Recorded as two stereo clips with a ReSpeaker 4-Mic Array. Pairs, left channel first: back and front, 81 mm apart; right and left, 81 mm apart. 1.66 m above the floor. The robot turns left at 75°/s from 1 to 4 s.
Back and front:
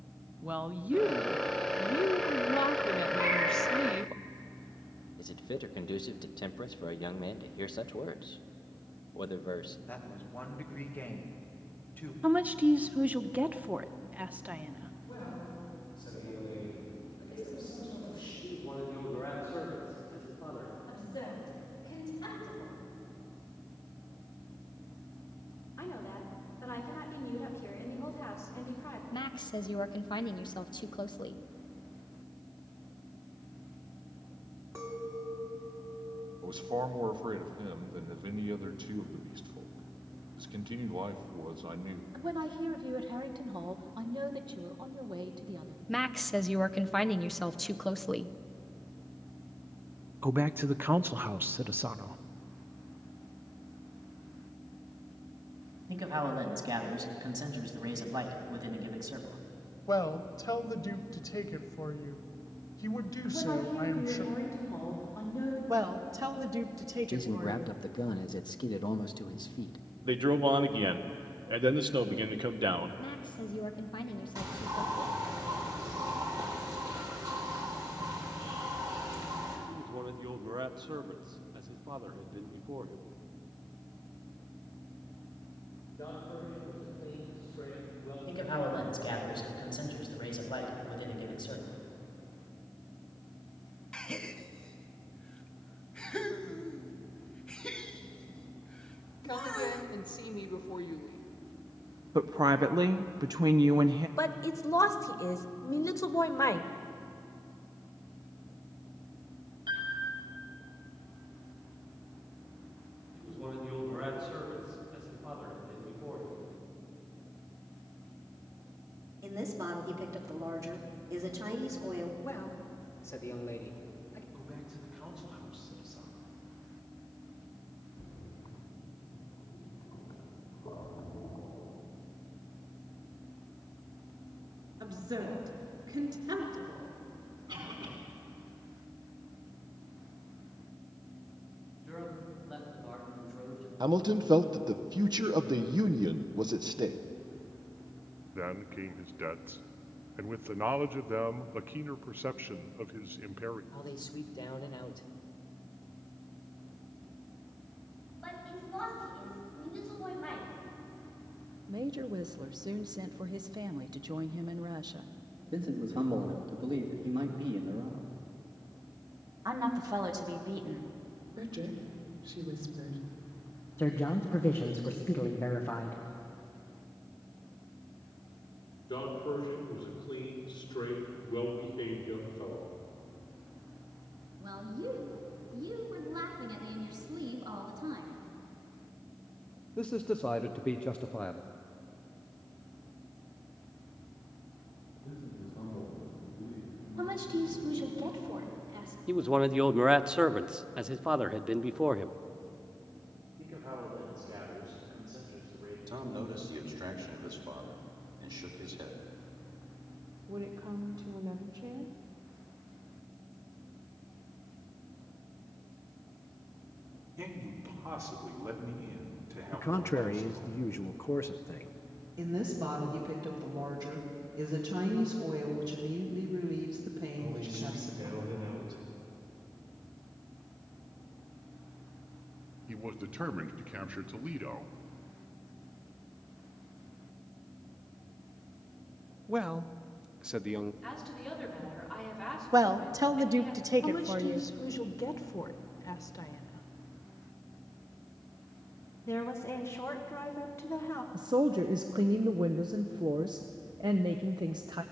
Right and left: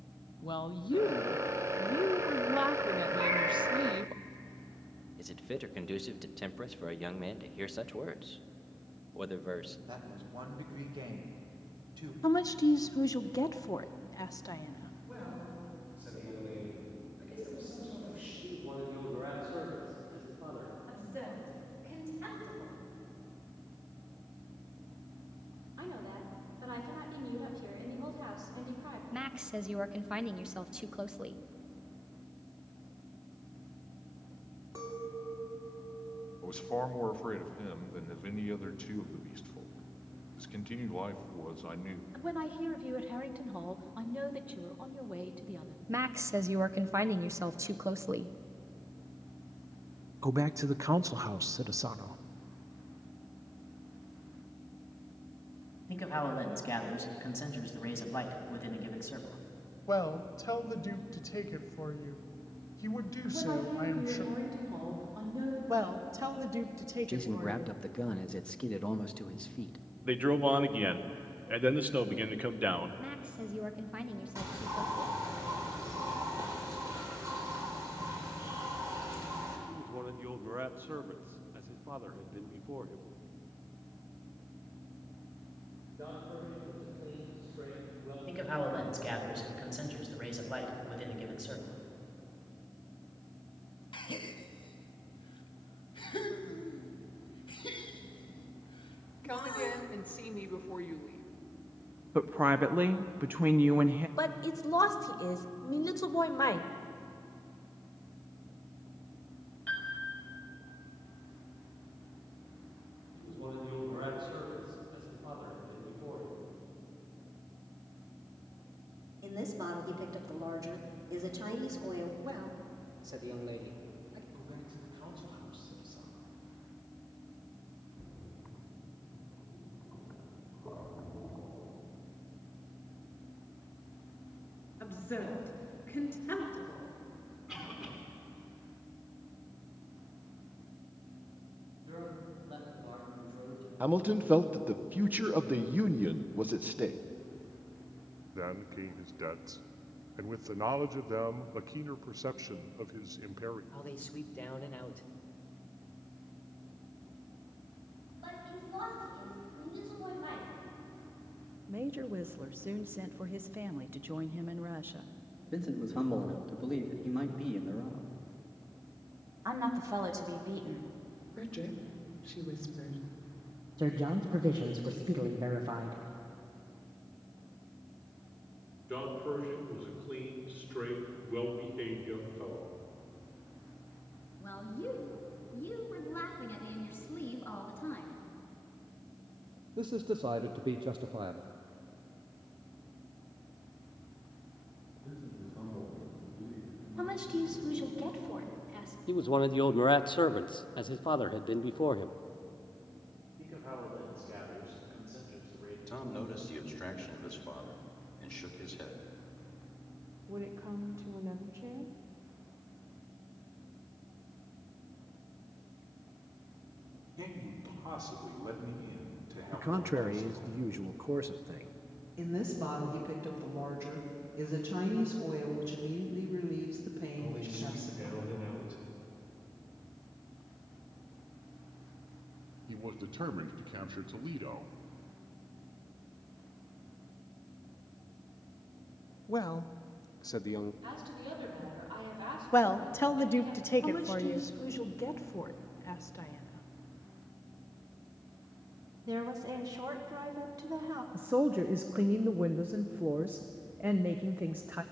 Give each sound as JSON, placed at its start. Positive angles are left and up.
{"t": 0.4, "sound": "a woman speaking", "azimuth_deg": -70, "distance_m": 0.7}
{"t": 3.1, "sound": "a cat meowing", "azimuth_deg": 85, "distance_m": 6.5}
{"t": 5.2, "sound": "a man speaking", "azimuth_deg": 180, "distance_m": 0.7}
{"t": 9.9, "sound": "a man speaking", "azimuth_deg": 110, "distance_m": 2.5}
{"t": 12.2, "sound": "a woman speaking", "azimuth_deg": -65, "distance_m": 0.9}
{"t": 15.1, "sound": "a man speaking", "azimuth_deg": 160, "distance_m": 8.0}
{"t": 18.4, "sound": "a man speaking", "azimuth_deg": 125, "distance_m": 3.5}
{"t": 20.9, "sound": "a woman speaking", "azimuth_deg": 150, "distance_m": 9.0}
{"t": 25.8, "sound": "a woman speaking", "azimuth_deg": 125, "distance_m": 4.0}
{"t": 29.1, "sound": "a woman speaking", "azimuth_deg": 170, "distance_m": 0.9}
{"t": 34.8, "sound": "a clink", "azimuth_deg": 45, "distance_m": 3.0}
{"t": 36.4, "sound": "a man speaking", "azimuth_deg": -15, "distance_m": 1.2}
{"t": 42.1, "sound": "a woman speaking", "azimuth_deg": 20, "distance_m": 1.6}
{"t": 45.9, "sound": "a woman speaking", "azimuth_deg": 90, "distance_m": 0.6}
{"t": 50.2, "sound": "a man speaking", "azimuth_deg": 55, "distance_m": 0.5}
{"t": 55.9, "sound": "a man speaking", "azimuth_deg": -30, "distance_m": 2.5}
{"t": 59.9, "sound": "a man speaking", "azimuth_deg": -140, "distance_m": 1.2}
{"t": 63.2, "sound": "a woman speaking", "azimuth_deg": 130, "distance_m": 3.5}
{"t": 65.7, "sound": "a man speaking", "azimuth_deg": 40, "distance_m": 1.6}
{"t": 67.1, "sound": "a man speaking", "azimuth_deg": -165, "distance_m": 0.9}
{"t": 70.0, "sound": "a man speaking", "azimuth_deg": 20, "distance_m": 1.1}
{"t": 73.0, "sound": "a woman speaking", "azimuth_deg": 165, "distance_m": 0.9}
{"t": 74.3, "sound": "a bird", "azimuth_deg": 40, "distance_m": 4.5}
{"t": 79.7, "sound": "a man speaking", "azimuth_deg": 25, "distance_m": 1.1}
{"t": 86.0, "sound": "a man speaking", "azimuth_deg": 135, "distance_m": 6.0}
{"t": 88.3, "sound": "a man speaking", "azimuth_deg": 170, "distance_m": 5.0}
{"t": 93.9, "sound": "a gasp", "azimuth_deg": -100, "distance_m": 1.0}
{"t": 99.2, "sound": "a woman speaking", "azimuth_deg": -160, "distance_m": 1.5}
{"t": 102.2, "sound": "a woman speaking", "azimuth_deg": 25, "distance_m": 0.5}
{"t": 104.2, "sound": "a woman speaking", "azimuth_deg": -135, "distance_m": 1.1}
{"t": 109.7, "sound": "a piano", "azimuth_deg": -10, "distance_m": 7.5}
{"t": 113.1, "sound": "a man speaking", "azimuth_deg": 75, "distance_m": 8.5}
{"t": 119.2, "sound": "a woman speaking", "azimuth_deg": 45, "distance_m": 3.0}
{"t": 122.2, "sound": "a man speaking", "azimuth_deg": 125, "distance_m": 3.0}
{"t": 124.3, "sound": "a man speaking", "azimuth_deg": 80, "distance_m": 6.0}
{"t": 128.0, "sound": "a splash", "azimuth_deg": 175, "distance_m": 3.0}
{"t": 134.8, "sound": "a woman speaking", "azimuth_deg": -25, "distance_m": 3.5}
{"t": 137.5, "sound": "a cough", "azimuth_deg": 5, "distance_m": 5.0}
{"t": 141.8, "sound": "a man speaking", "azimuth_deg": 85, "distance_m": 7.5}
{"t": 143.8, "sound": "a man speaking", "azimuth_deg": 20, "distance_m": 0.9}
{"t": 148.3, "sound": "a man speaking", "azimuth_deg": 60, "distance_m": 0.6}
{"t": 153.7, "sound": "a man speaking", "azimuth_deg": -160, "distance_m": 1.5}
{"t": 158.2, "sound": "a woman speaking", "azimuth_deg": 95, "distance_m": 8.5}
{"t": 161.7, "sound": "a woman speaking", "azimuth_deg": 25, "distance_m": 0.9}
{"t": 165.5, "sound": "a man speaking", "azimuth_deg": 5, "distance_m": 2.5}
{"t": 169.4, "sound": "a woman speaking", "azimuth_deg": 40, "distance_m": 2.5}
{"t": 171.4, "sound": "a woman speaking", "azimuth_deg": -10, "distance_m": 3.0}
{"t": 173.8, "sound": "a man speaking", "azimuth_deg": 120, "distance_m": 1.5}
{"t": 178.9, "sound": "a man speaking", "azimuth_deg": 165, "distance_m": 5.0}
{"t": 184.4, "sound": "a woman speaking", "azimuth_deg": -25, "distance_m": 3.0}
{"t": 189.8, "sound": "a man speaking", "azimuth_deg": 105, "distance_m": 0.7}
{"t": 195.0, "sound": "a man speaking", "azimuth_deg": 175, "distance_m": 9.0}
{"t": 197.0, "sound": "a woman speaking", "azimuth_deg": 10, "distance_m": 4.0}
{"t": 199.1, "sound": "a man speaking", "azimuth_deg": -80, "distance_m": 0.7}
{"t": 203.4, "sound": "a man speaking", "azimuth_deg": 30, "distance_m": 4.0}
{"t": 205.9, "sound": "a man speaking", "azimuth_deg": -10, "distance_m": 3.0}
{"t": 210.3, "sound": "a woman speaking", "azimuth_deg": 35, "distance_m": 1.0}
{"t": 217.2, "sound": "a man speaking", "azimuth_deg": 50, "distance_m": 3.5}
{"t": 219.5, "sound": "a man speaking", "azimuth_deg": 135, "distance_m": 0.7}
{"t": 222.2, "sound": "a woman speaking", "azimuth_deg": 30, "distance_m": 2.5}
{"t": 227.2, "sound": "a man speaking", "azimuth_deg": 20, "distance_m": 7.0}
{"t": 232.7, "sound": "a man speaking", "azimuth_deg": 75, "distance_m": 1.0}
{"t": 239.3, "sound": "a man speaking", "azimuth_deg": -75, "distance_m": 0.6}
{"t": 240.8, "sound": "a woman speaking", "azimuth_deg": 90, "distance_m": 4.5}
{"t": 242.5, "sound": "a man speaking", "azimuth_deg": -35, "distance_m": 0.9}
{"t": 243.8, "sound": "a woman speaking", "azimuth_deg": -140, "distance_m": 1.1}
{"t": 249.1, "sound": "a woman speaking", "azimuth_deg": 125, "distance_m": 1.4}
{"t": 251.1, "sound": "a woman speaking", "azimuth_deg": 25, "distance_m": 0.8}